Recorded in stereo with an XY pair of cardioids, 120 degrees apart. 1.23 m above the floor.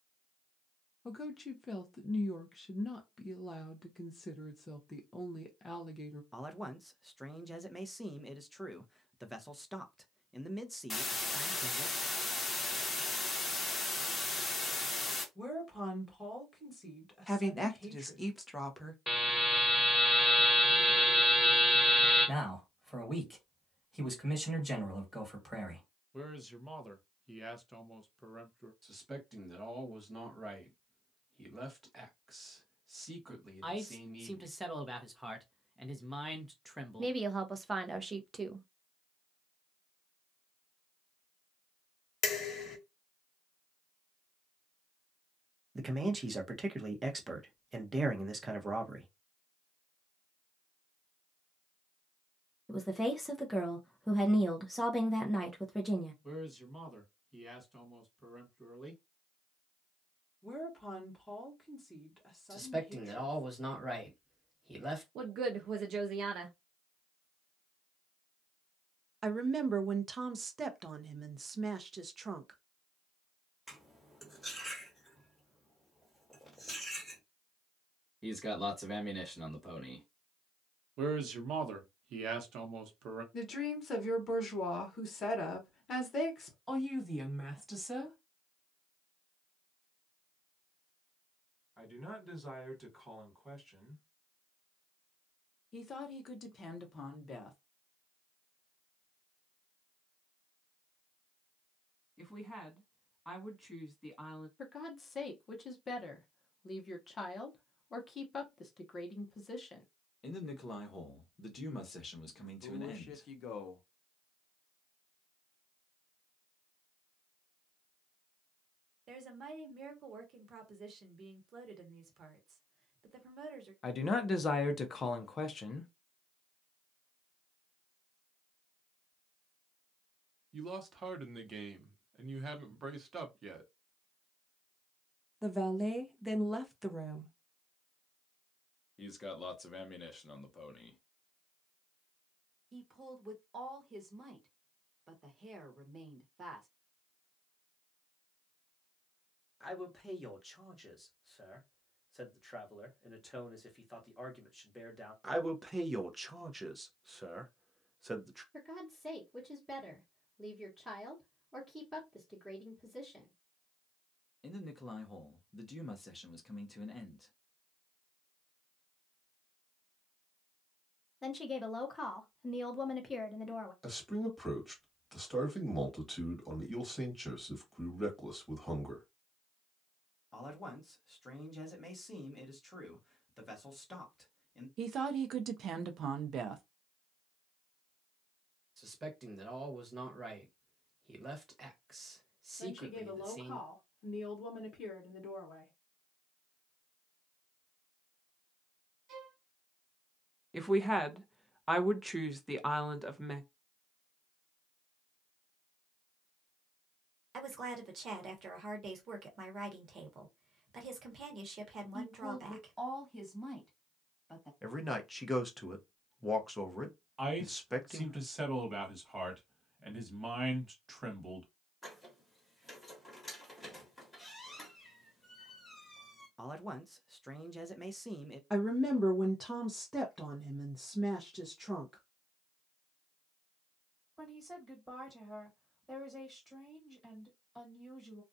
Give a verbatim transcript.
Okochi felt that New York should not be allowed to consider itself the only alligator. All at once, strange as it may seem, it is true, the vessel stopped. In the mid-sea, whereupon Paul conceived a having acted as eavesdropper. Now, for a week, he was Commissioner General of Gopher Prairie. "Where is your mother?" he asked almost peremptorily. Suspecting that all was not right, he left X secretly the Ice same evening. Seemed to settle about his heart, and his mind trembled. Maybe he'll help us find our sheep, too. The Comanches are particularly expert and daring in this kind of robbery. It was the face of the girl who had kneeled, sobbing that night with Virginia. "Where is your mother?" he asked almost peremptorily. Whereupon Paul conceived a sudden Suspecting hatred. That all was not right, he left... What good was a Josiana? I remember when Tom stepped on him and smashed his trunk. He's got lots of ammunition on the pony. "Where is your mother?" he asked almost peremptorily. "The dreams of your bourgeois who set up, as they exp- Are you the young master, sir?" I do not desire to call in question. He thought he could depend upon Beth. If we had, I would choose the island. For God's sake, which is better? Leave your child or keep up this degrading position? In the Nikolai Hall, the Duma session was coming to Foolish an end. If you go. There's a mighty miracle-working proposition being floated in these parts, but the promoters are... I do not desire to call in question. You lost heart in the game, and you haven't braced up yet. The valet then left the room. He's got lots of ammunition on the pony. He pulled with all his might, but the hair remained fast. "I will pay your charges, sir," said the traveler, in a tone as if he thought the argument should bear down. "I will pay your charges, sir," said the traveler. For God's sake, which is better? Leave your child or keep up this degrading position? In the Nikolai Hall, the Duma session was coming to an end. Then she gave a low call, and the old woman appeared in the doorway. As spring approached, the starving multitude on Ile Saint Joseph grew reckless with hunger. All at once, strange as it may seem, it is true, the vessel stopped. And he thought he could depend upon Beth. Suspecting that all was not right, he left X secretly. Then she gave a low scene. call, and the old woman appeared in the doorway. If we had, I would choose the island of Mech. I was glad of a chat after a hard day's work at my writing table, but his companionship had one he drawback. With all his might, but the... Every night she goes to it, walks over it, Ice inspecting... seemed to settle about his heart, and his mind trembled. All at once, strange as it may seem, it... I remember when Tom stepped on him and smashed his trunk. When he said goodbye to her, there was a strange and unusual...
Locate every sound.
1.1 s a woman speaking: 20° left, 0.6 m
6.3 s a man speaking: straight ahead, 0.6 m
10.9 s a hiss: 25° left, 1.0 m
15.3 s a woman speaking: 10° left, 1.3 m
17.3 s a woman speaking: 5° left, 0.7 m
19.1 s a buzzer: 5° right, 1.3 m
22.3 s a man speaking: 5° left, 1.5 m
26.1 s a man speaking: straight ahead, 0.6 m
28.8 s a man speaking: 20° right, 1.2 m
33.6 s a man speaking: 5° right, 0.8 m
37.0 s a woman speaking: 25° right, 0.6 m
42.2 s dishes clattering: 55° left, 0.7 m
45.8 s a man speaking: 25° right, 0.8 m
52.7 s a woman speaking: straight ahead, 0.6 m
56.2 s a man speaking: 5° right, 1.5 m
60.4 s a woman speaking: straight ahead, 1.1 m
62.5 s a man speaking: straight ahead, 1.4 m
65.2 s a woman speaking: 60° right, 0.6 m
69.2 s a woman speaking: 30° right, 0.6 m
73.7 s cutlery clinking: straight ahead, 1.4 m
78.2 s a man speaking: 5° right, 1.5 m
81.0 s a man speaking: 70° right, 0.8 m
83.3 s a woman speaking: 40° left, 1.0 m
86.7 s a woman speaking: straight ahead, 1.5 m
91.8 s a man speaking: 5° right, 1.5 m
95.7 s a woman speaking: 35° left, 0.9 m
102.2 s a woman speaking: straight ahead, 1.6 m
104.6 s a woman speaking: 30° left, 0.8 m
110.2 s a man speaking: 35° left, 1.0 m
112.4 s a man speaking: 60° left, 0.7 m
119.1 s a woman speaking: 50° right, 1.0 m
123.8 s a man speaking: 35° left, 0.6 m
130.5 s a man speaking: 35° right, 0.8 m
135.4 s a woman speaking: 5° right, 0.7 m
139.0 s a man speaking: 20° left, 0.8 m
142.7 s a woman speaking: 35° right, 1.0 m
149.6 s a man speaking: 15° left, 1.1 m
155.2 s a man speaking: 15° right, 0.6 m
158.5 s a woman speaking: 5° right, 1.1 m
164.4 s a man speaking: 15° left, 0.8 m
171.2 s a woman speaking: 15° left, 0.9 m
173.8 s a man speaking: straight ahead, 1.5 m
180.3 s a man speaking: 15° left, 1.3 m
184.8 s a woman speaking: 55° right, 0.5 m
188.8 s a man speaking: 30° right, 1.1 m
192.6 s a woman speaking: 60° left, 0.8 m
199.1 s a violin: 65° right, 1.2 m
200.5 s a woman speaking: 5° right, 0.6 m
207.3 s a woman speaking: 50° right, 1.0 m
211.9 s a woman speaking: straight ahead, 1.5 m
214.6 s a man speaking: 5° left, 0.7 m
217.2 s a man speaking: 15° right, 1.2 m
221.8 s a squeak: 10° left, 1.2 m
226.4 s a man speaking: straight ahead, 0.6 m
228.5 s a woman speaking: 10° right, 0.7 m
234.2 s a woman speaking: straight ahead, 1.4 m